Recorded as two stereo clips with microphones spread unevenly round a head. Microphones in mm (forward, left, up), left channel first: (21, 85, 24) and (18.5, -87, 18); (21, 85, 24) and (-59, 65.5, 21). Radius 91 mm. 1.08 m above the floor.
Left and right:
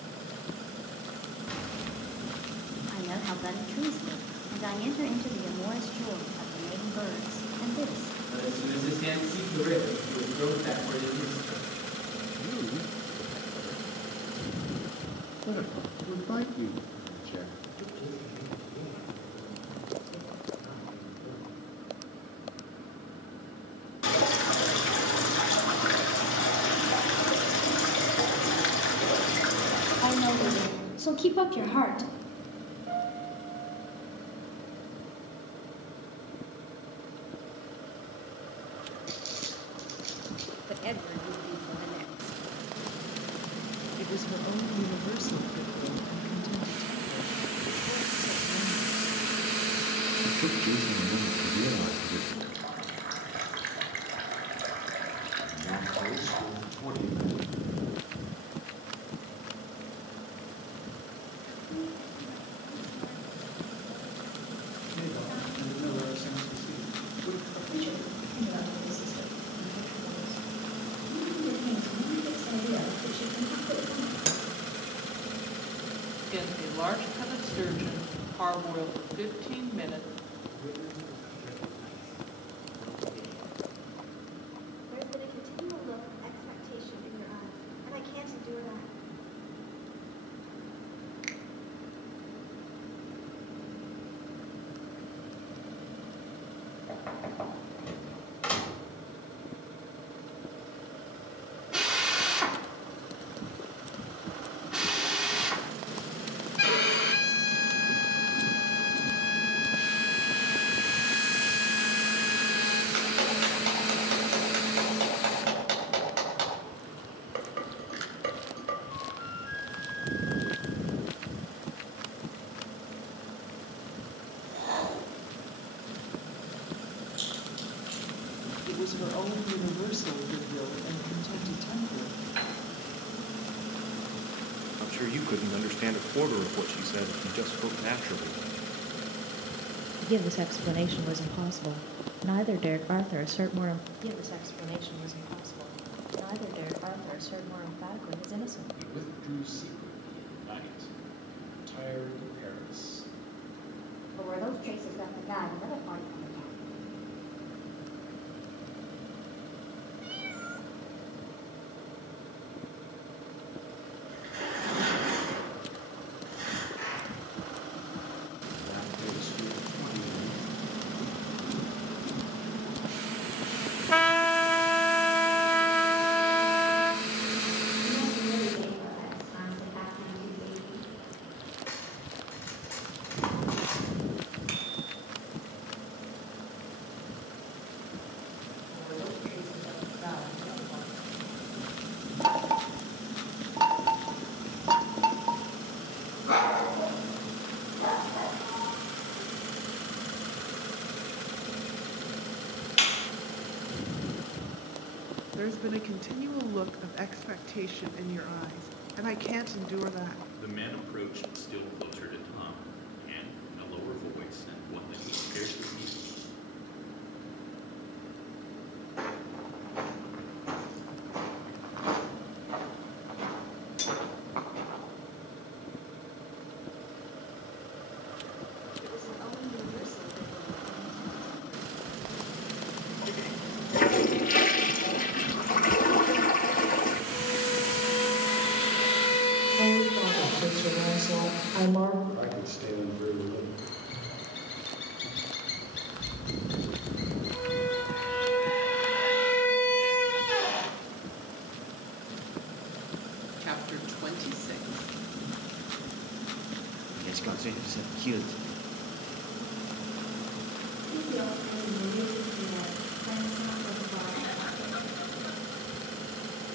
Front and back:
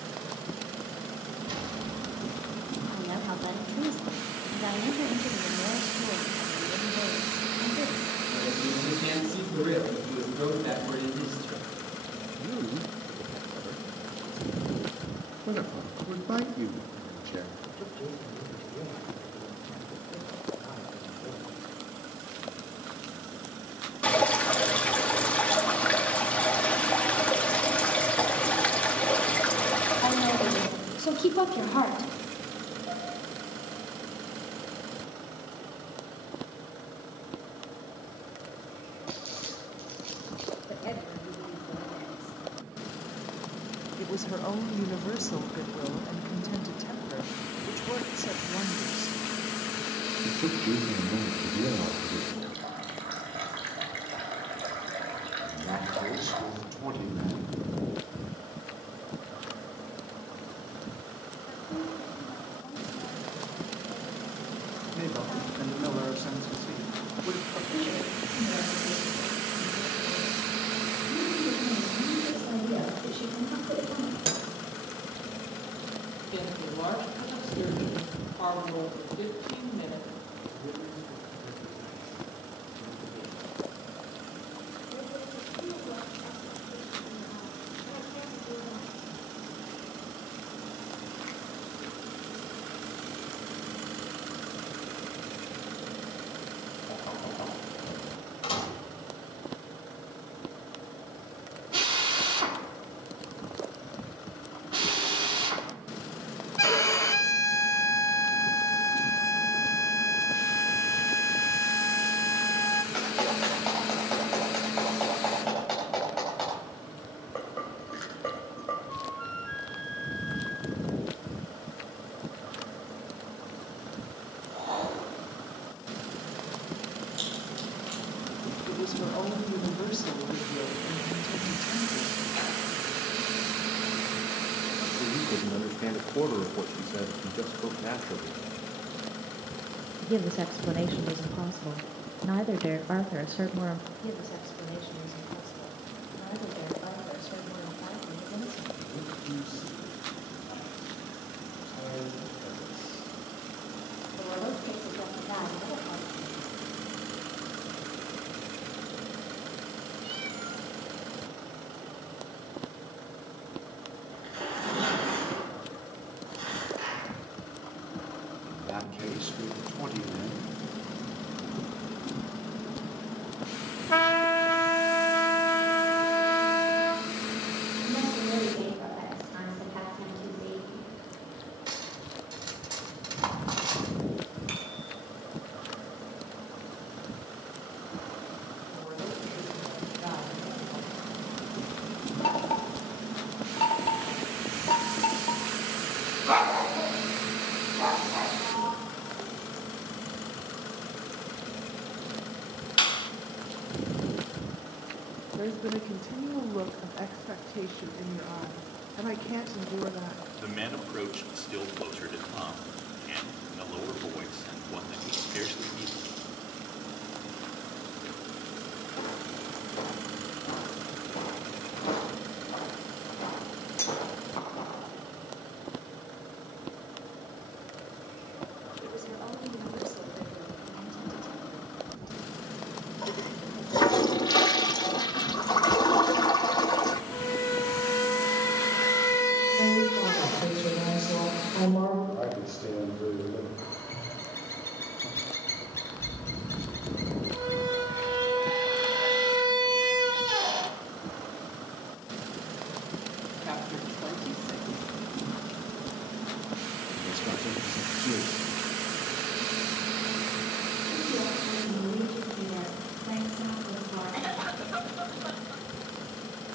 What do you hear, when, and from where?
1.5 s an explosion: 175° left, 1.9 m
2.9 s a woman speaking: 175° left, 1.7 m
8.3 s a man speaking: 175° left, 7.5 m
12.4 s a man speaking: 175° left, 0.5 m
15.5 s a man speaking: 155° left, 1.6 m
17.6 s a man speaking: 85° left, 3 m
24.0 s dripping: 90° left, 2 m
30.0 s a woman speaking: 30° left, 2.5 m
32.9 s a piano: 140° right, 6.5 m
39.1 s crumpling: 125° right, 5 m
40.7 s a woman speaking: 45° right, 1.6 m
44.0 s a woman speaking: 65° left, 1.0 m
50.2 s a man speaking: 120° right, 1.2 m
52.4 s a running tap: 135° right, 2.5 m
55.4 s a man speaking: 160° left, 3 m
61.5 s a woman speaking: 60° left, 3.5 m
64.9 s a man speaking: 130° left, 3 m
67.7 s a woman speaking: 145° right, 5 m
74.2 s breaking glass: 145° right, 2 m
76.3 s a woman speaking: 5° right, 3 m
80.5 s a man speaking: straight behind, 4 m
84.9 s a woman speaking: 25° right, 4 m
91.2 s a finger snap: 50° right, 1.2 m
96.9 s knocking: 5° left, 3.5 m
101.7 s a drill: straight behind, 2 m
106.6 s a violin: 65° left, 1.1 m
112.9 s a clap: 75° right, 5.5 m
117.3 s dishes clattering: 60° right, 3 m
118.9 s a flute: 90° left, 1.8 m
124.4 s a whoosh: 125° right, 3 m
127.1 s a crack: 155° right, 6 m
128.7 s a woman speaking: 30° left, 2.5 m
132.4 s a piano: 100° right, 4.5 m
134.8 s a man speaking: 55° right, 1.1 m
140.0 s a woman speaking: 105° right, 0.6 m
143.9 s a woman speaking: 30° right, 2 m
148.8 s a man speaking: 30° right, 5.5 m
154.2 s a woman speaking: 20° left, 2.5 m
160.0 s a cat meowing: 175° right, 0.9 m
164.1 s tearing paper: 140° right, 8 m
166.8 s a clap: 170° left, 9.5 m
168.4 s a man speaking: 120° left, 3.5 m
173.9 s a trumpet: 15° left, 0.9 m
177.8 s a woman speaking: 160° left, 4.5 m
181.7 s cutlery clinking: 165° left, 2.5 m
184.5 s a bicycle bell: 135° right, 5.5 m
188.7 s a woman speaking: straight behind, 6.5 m
192.2 s knocking: 20° right, 1.2 m
196.3 s a dog barking: 125° left, 3.5 m
198.4 s a sliding door: 130° right, 7.5 m
202.8 s a clap: 35° left, 1.1 m
205.4 s a woman speaking: 115° right, 0.9 m
210.4 s a man speaking: 115° left, 2.5 m
214.9 s crumpling: 170° left, 8.5 m
219.0 s footsteps: straight ahead, 5.5 m; by 224.8 s 45° right, 6.5 m
223.8 s cutlery clinking: 70° left, 1.8 m
228.8 s a woman speaking: 175° left, 4 m
231.9 s a toilet flushing: 50° left, 0.8 m
237.1 s a squeak: 45° left, 0.8 m
239.6 s a woman speaking: 30° right, 5 m
242.1 s a man speaking: 75° right, 6 m
243.6 s a bird: 70° left, 3 m
247.3 s a squeak: 170° left, 1.9 m
253.4 s a woman speaking: 85° right, 2.5 m
257.0 s a man speaking: 135° right, 1.3 m
260.9 s a woman speaking: 150° right, 8 m
264.1 s a cough: 115° left, 1.3 m